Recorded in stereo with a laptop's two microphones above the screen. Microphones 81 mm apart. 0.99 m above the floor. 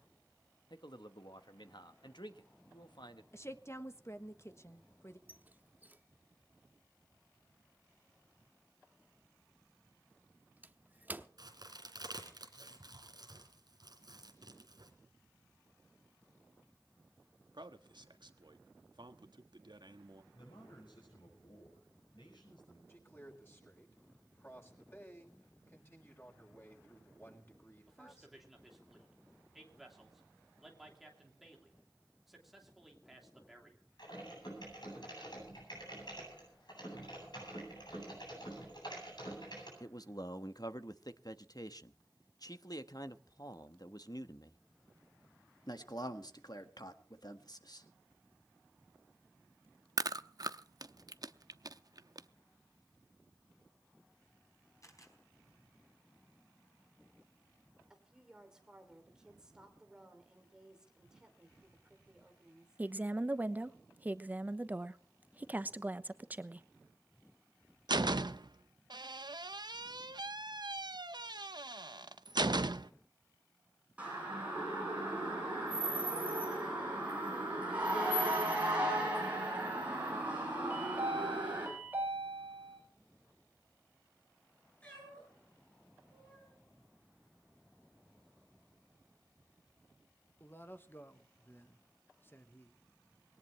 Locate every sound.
0.7 s a man speaking: 75° left (ahead or behind), 1.2 m
3.3 s a woman speaking: 35° left (ahead or behind), 1.4 m
5.3 s a squeak: 20° right (ahead or behind), 0.8 m
11.4 s a crack: 60° right (ahead or behind), 2.5 m
17.5 s a man speaking: 75° right (ahead or behind), 1.4 m
20.3 s a man speaking: 85° left, 6.5 m
22.9 s a man speaking: 30° left (ahead or behind), 6 m
27.9 s a man speaking: 5° right (ahead or behind), 3 m
34.0 s typing on a keyboard: 65° left (ahead or behind), 8.5 m
39.8 s a man speaking: 55° left (ahead or behind), 1.1 m
45.7 s a man speaking: 60° left (ahead or behind), 1.8 m
50.0 s chewing: 55° right (ahead or behind), 0.6 m
54.8 s a camera shutter: 45° left (ahead or behind), 4.5 m
57.9 s a woman speaking: 10° right (ahead or behind), 2.5 m
62.8 s a woman speaking: 20° right (ahead or behind), 0.9 m
67.9 s a door slam: 65° right (ahead or behind), 0.7 m
74.0 s a siren: 20° right (ahead or behind), 10 m
80.7 s a chime: 25° right (ahead or behind), 4.5 m
84.8 s a cat meowing: 15° left (ahead or behind), 9.5 m
90.4 s a man speaking: 30° left (ahead or behind), 1.0 m